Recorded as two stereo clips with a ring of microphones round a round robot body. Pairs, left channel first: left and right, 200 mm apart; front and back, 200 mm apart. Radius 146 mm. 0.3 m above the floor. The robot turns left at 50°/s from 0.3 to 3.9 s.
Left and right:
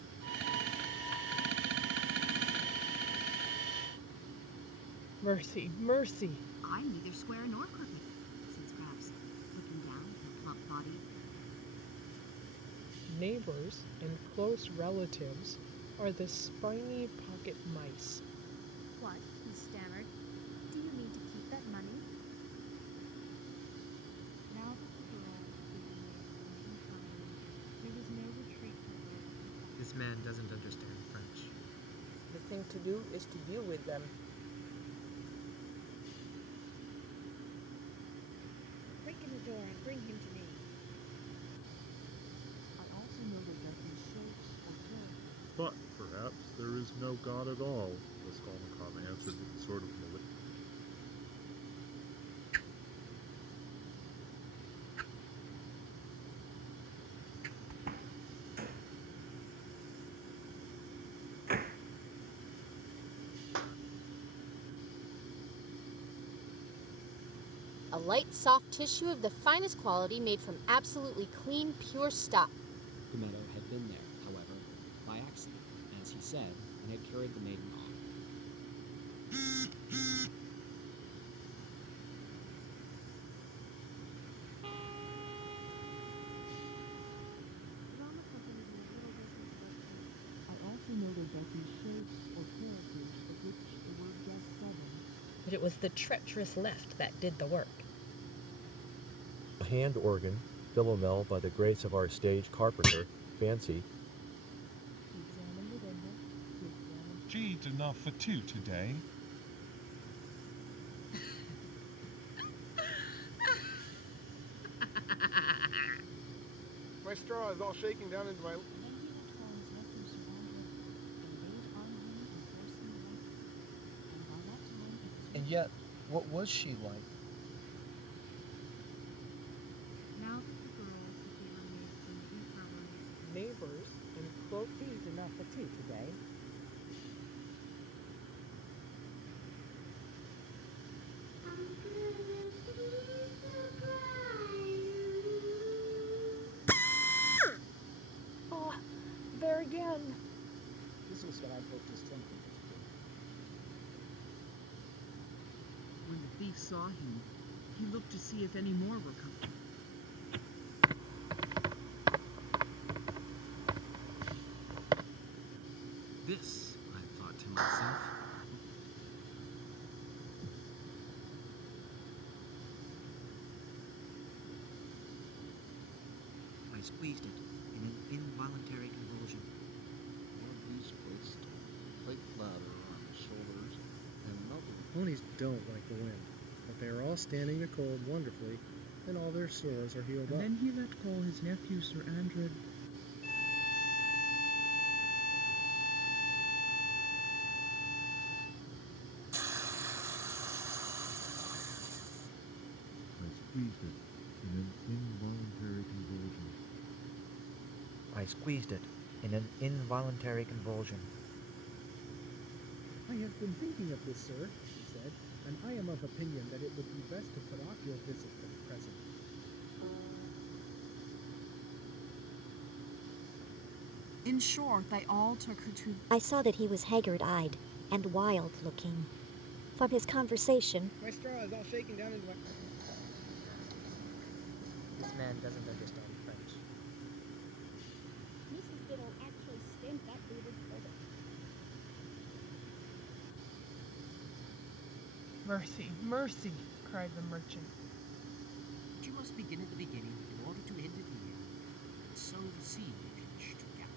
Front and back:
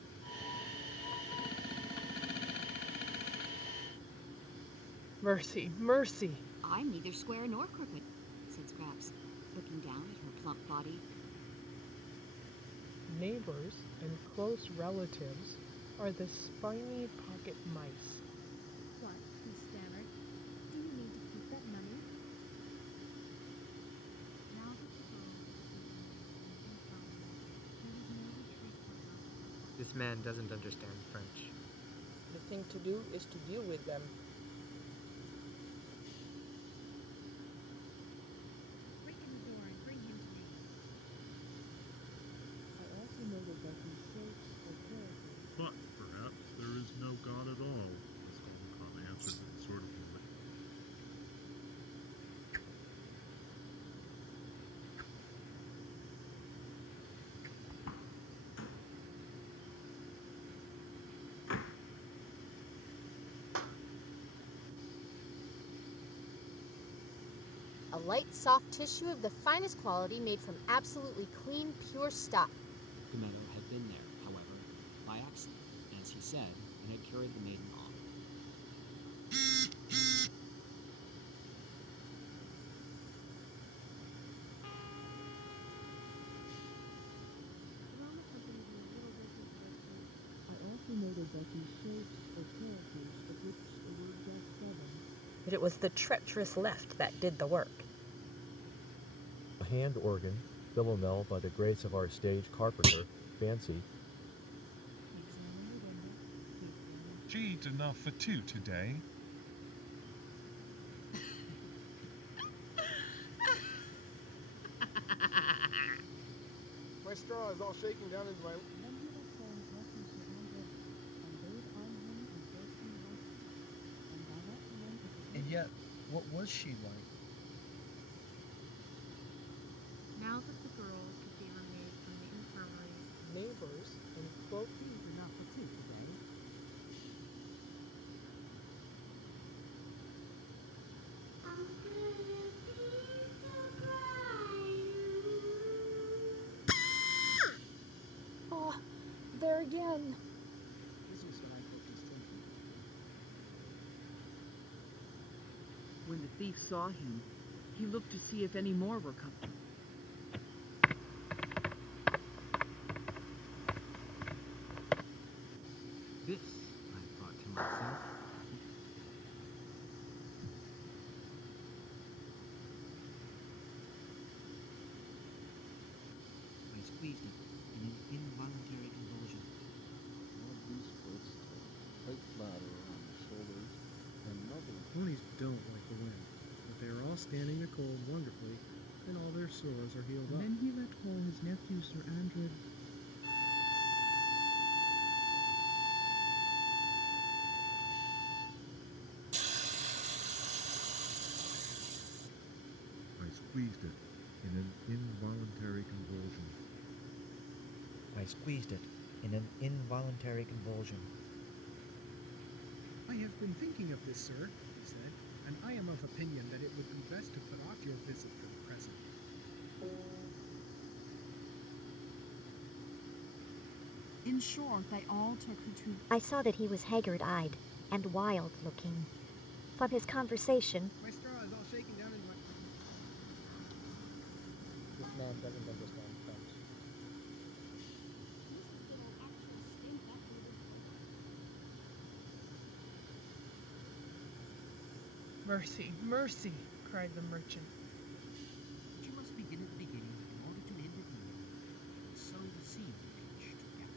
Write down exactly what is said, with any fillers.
Mercy, Mercy. I'm neither square nor crooked, said Scraps, looking down at her plump body. Neighbors and close relatives are the spiny pocket mice. What? He stammered. Do you mean to keep that money? Now that the door was creaking entirely, there was no retreat for her. This man doesn't understand French. The thing to do is to deal with them. Break in the door and bring him to me. I also noticed that these shapes are terrible. But perhaps there is no God at all, Raskolnikov answered with a sort of malignant. A light, soft tissue of the finest quality made from absolutely clean, pure stuff. The meadow had been there, however, by accident, as he said, and had carried the maiden off. I also noted that these shapes or characters of which the word gets seven. But it was the treacherous left that did the work. A hand organ, Philomel by the grace of our stage carpenter, Fancy. She eats enough for two today. My straw is all shaking down into my... And yet, what was she like? Now that the girl could be removed from the infirmary. Neighbors and close... She eats enough for two today. Oh, there again. This'll said I broke his temper. When the thief saw him, he looked to see if any more were coming. This, I thought to myself. I squeezed it in an involuntary convulsion. One of these places, quite flat around the shoulders, and another. Ponies don't like the wind, but they are all standing the cold wonderfully, and all their sores are healed and up. And then he let call his nephew Sir Andred. I squeezed it in an involuntary convulsion. I squeezed it in an involuntary convulsion. I have been thinking of this, sir, he said, and I am of opinion that it would be best to put off your visit for the present. In short, they all took her to... I saw that he was haggard-eyed and wild-looking. From his conversation... My straw is all shaking down into my... This man doesn't understand French. Missus Diddle actually stamped that booted further. Mercy, mercy, cried the merchant. But you must begin at the beginning in order to end it here. And so the scene we pitch together.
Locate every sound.
5.2 s a woman speaking: 85° left
6.6 s a woman speaking: 120° left
13.1 s a woman speaking: 100° right
19.0 s a woman speaking: 65° right
24.5 s a woman speaking: 45° right
29.8 s a man speaking: 80° left
32.3 s a woman speaking: 145° right
39.0 s a woman speaking: 35° right
42.8 s a woman speaking: 115° right
45.6 s a man speaking: 20° right
49.2 s a bird: 175° right
52.5 s a whoosh: 100° right
57.9 s a door slam: 50° right
63.5 s a clap: 135° right
67.9 s a woman speaking: 50° right
73.1 s a man speaking: 145° right
79.3 s a phone buzzing: 165° right
84.6 s a trumpet: 30° right
87.9 s a woman speaking: 130° right
90.5 s a woman speaking: 125° right
95.5 s a woman speaking: 110° left
99.6 s a man speaking: 50° right
102.8 s a clunk: 175° left
105.1 s a woman speaking: 170° right
107.3 s a man speaking: 145° right
111.1 s a giggle: 50° left
117.0 s a man speaking: 20° right
118.7 s a woman speaking: 100° right
125.3 s a man speaking: 30° right
130.2 s a woman speaking: 145° left
133.2 s a woman speaking: 25° left
134.8 s a man speaking: 40° right
141.4 s singing: 145° right
146.7 s a drill: 10° left
148.5 s a woman speaking: 160° left
151.1 s a man speaking: 45° right
156.1 s a woman speaking: 85° left
159.4 s a whoosh: 90° right
160.8 s typing on a keyboard: 80° right
166.2 s a man speaking: 85° right
167.6 s a clap: 85° right
170.4 s a thud: 160° right
176.7 s a man speaking: 65° right
180.4 s a man speaking: 75° right
184.9 s a man speaking: 50° right
190.3 s a woman speaking: 55° right
193.2 s a violin: 65° left
199.3 s a hiss: 160° right
203.2 s a man speaking: 150° left
208.1 s a man speaking: 15° right
213.1 s a man speaking: 170° right
219.8 s a piano: 105° right
224.2 s a woman speaking: 55° right
226.1 s a woman speaking: 80° right
231.0 s a man speaking: 40° right
232.4 s whispering: 45° right
235.0 s a man speaking: 70° right
238.5 s a woman speaking: 35° right
245.4 s a woman speaking: 175° right
248.9 s a man speaking: 55° right